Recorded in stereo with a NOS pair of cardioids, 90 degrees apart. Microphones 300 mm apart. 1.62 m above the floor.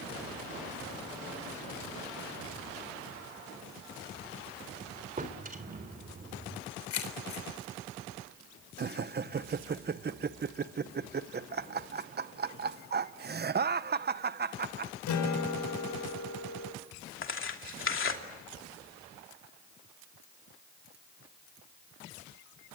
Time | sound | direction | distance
5.2 | a drawer | 25° right | 3.5 m
6.9 | keys jangling | 60° left | 3.5 m
8.8 | laughter | 30° right | 1.1 m
15.1 | a guitar | 65° left | 4 m
17.2 | tearing paper | 40° left | 3 m